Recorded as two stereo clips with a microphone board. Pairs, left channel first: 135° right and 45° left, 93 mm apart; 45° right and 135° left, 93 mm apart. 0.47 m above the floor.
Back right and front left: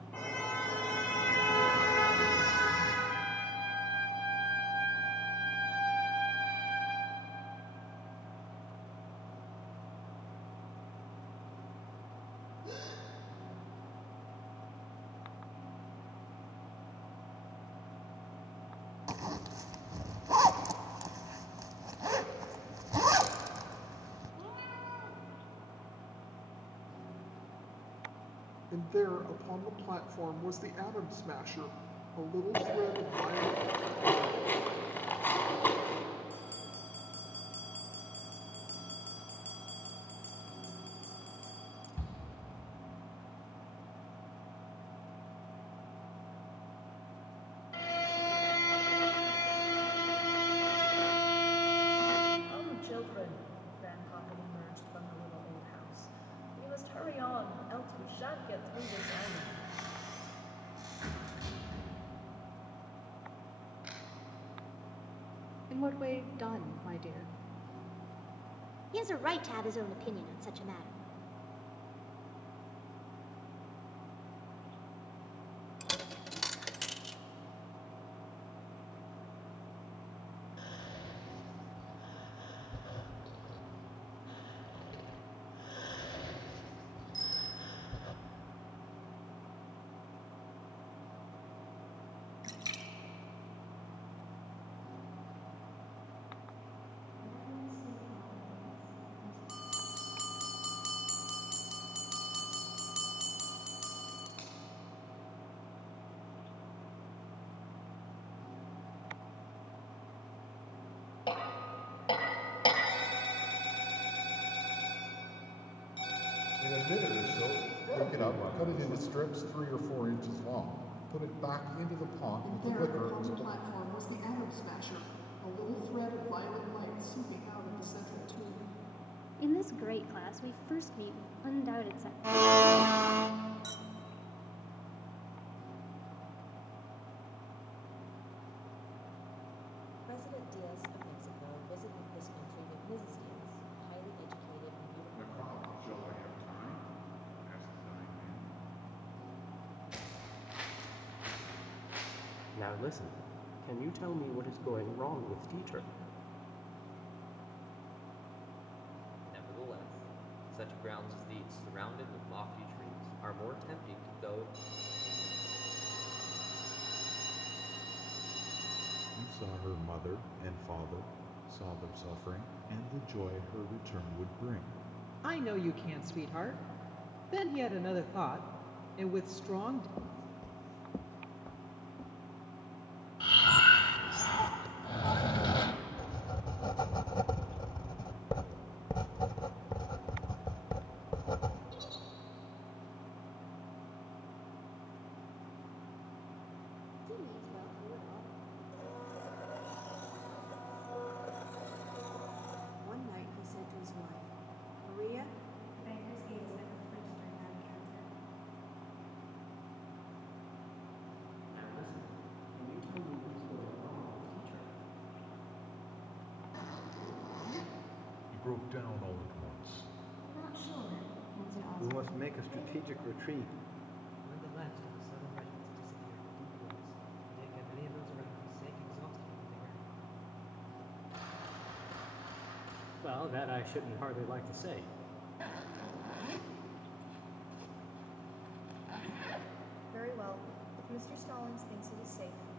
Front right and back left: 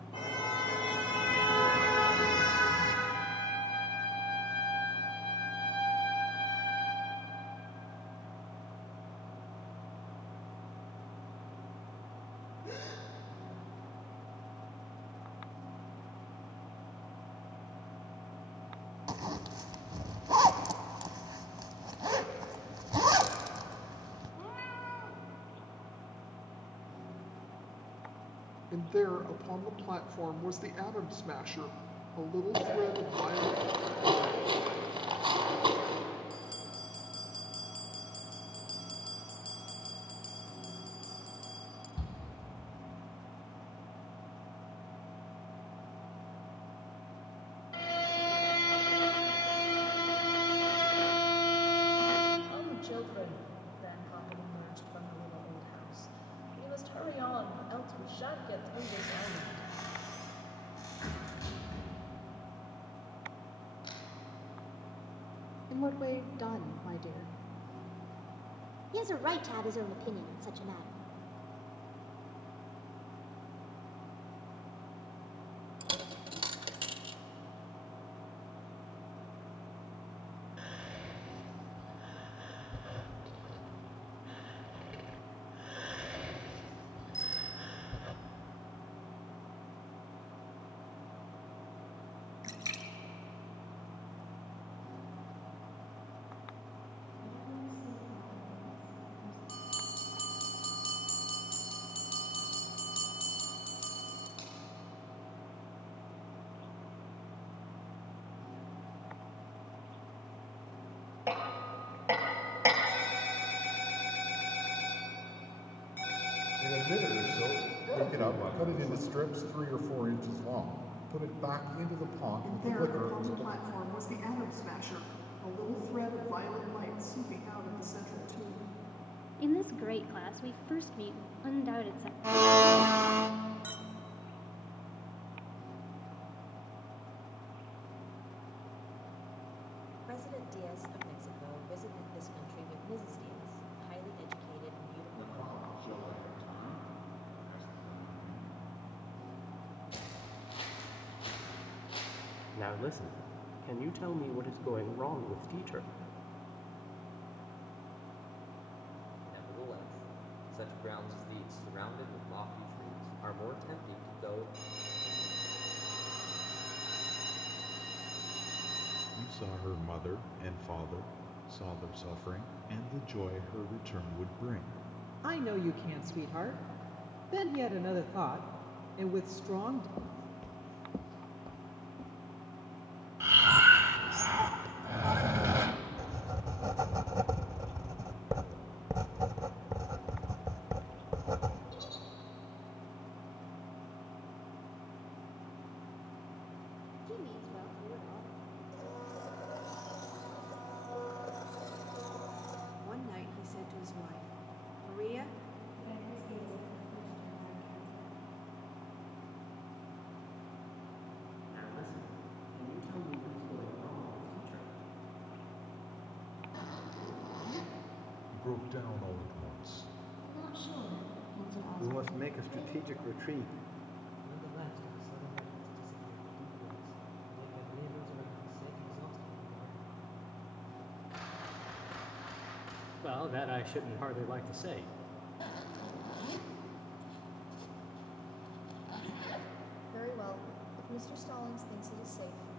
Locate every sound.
0.1 s a car horn: 65° right, 7 m; by 3.0 s 90° right, 5 m
3.0 s a trumpet: 30° right, 7 m
12.6 s a gasp: 20° left, 3 m
19.1 s a zipper: 95° left, 0.9 m
24.4 s a cat meowing: 30° left, 2 m
28.7 s a woman speaking: 65° left, 1.0 m
32.5 s dishes clattering: 155° left, 2 m
36.3 s a bell: 65° right, 2 m
42.0 s a shout: 70° right, 4 m
47.7 s a violin: 85° right, 0.9 m
52.5 s a woman speaking: 75° right, 2.5 m
58.7 s a cupboard door: straight ahead, 4 m
63.8 s a camera shutter: 30° right, 2.5 m
65.7 s a woman speaking: 25° right, 1.2 m
68.9 s a woman speaking: 125° left, 1.1 m
75.8 s a dropped coin: 135° left, 0.7 m
80.6 s whispering: 150° right, 1.9 m
87.1 s a bicycle bell: 100° right, 2 m
92.4 s a splash: 85° left, 1.3 m
97.2 s a woman speaking: 20° right, 4.5 m
99.5 s a bell: 40° right, 2.5 m
104.4 s a finger snap: 65° right, 5 m
111.3 s hammering: 160° right, 3 m
112.8 s a ringtone: 115° right, 5 m
116.6 s a man speaking: 100° right, 2 m
118.0 s a man speaking: 175° right, 2 m
122.4 s a woman speaking: 110° right, 4.5 m
129.4 s a woman speaking: 100° right, 0.9 m
132.2 s a blender: 90° left, 0.7 m
133.6 s a clink: 70° left, 0.8 m
140.1 s a woman speaking: 135° right, 1.8 m
145.2 s a man speaking: 65° right, 6 m
149.9 s footsteps: 35° right, 5.5 m; by 152.4 s 25° right, 6 m
152.6 s a woman speaking: 100° right, 1.3 m
159.3 s a man speaking: 55° right, 1.5 m
164.5 s a bell: 140° right, 4.5 m
169.2 s a man speaking: 30° left, 0.8 m
175.2 s a woman speaking: 120° left, 0.8 m
180.0 s footsteps: 80° right, 0.8 m; by 182.1 s 145° left, 2 m
183.2 s breathing: 170° right, 1.1 m
186.0 s writing: 175° right, 0.7 m
191.7 s a giggle: straight ahead, 2.5 m
197.1 s a woman speaking: 30° left, 1.6 m
198.7 s a blender: 75° right, 1.6 m
202.8 s a woman speaking: 50° left, 1.4 m
205.8 s a woman speaking: 50° right, 4 m
211.5 s a woman speaking: 20° left, 7 m
216.5 s a zipper: 85° right, 2 m
218.3 s a man speaking: 65° right, 1.7 m
220.2 s a woman speaking: 70° right, 4 m
221.8 s a man speaking: 90° left, 1.0 m
224.2 s a man speaking: 115° left, 1.9 m
231.1 s a whoosh: 50° left, 10 m
233.0 s a man speaking: 75° left, 1.3 m
235.4 s a zipper: 30° right, 1.7 m
239.9 s a woman speaking: 15° right, 1.7 m